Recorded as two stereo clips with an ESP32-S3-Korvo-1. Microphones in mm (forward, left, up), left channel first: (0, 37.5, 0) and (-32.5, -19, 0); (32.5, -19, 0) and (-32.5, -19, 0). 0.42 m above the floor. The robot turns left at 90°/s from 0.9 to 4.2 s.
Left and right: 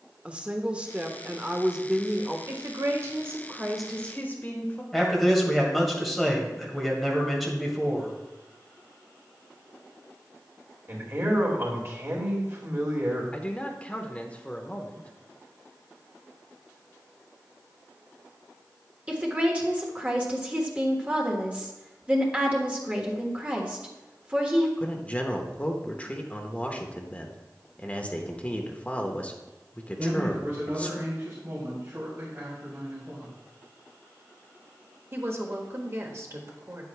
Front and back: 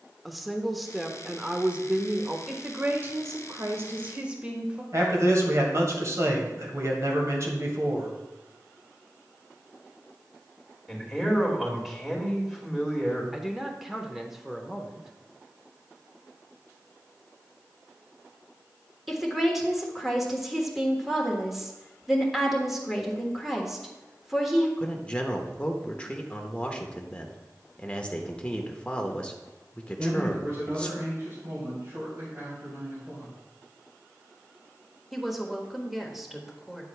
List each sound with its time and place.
0.2 s a woman speaking: 95° right, 0.8 m; by 2.4 s 135° left, 0.8 m
2.5 s a woman speaking: 90° right, 1.3 m; by 4.8 s 115° left, 1.3 m
4.9 s a man speaking: 150° left, 1.7 m
10.9 s a man speaking: 95° right, 2.0 m
13.3 s a man speaking: 100° left, 0.8 m
19.1 s a woman speaking: 100° right, 1.3 m
24.8 s a man speaking: 40° left, 0.8 m
30.0 s a man speaking: 165° right, 2.5 m
35.1 s a woman speaking: 90° right, 1.2 m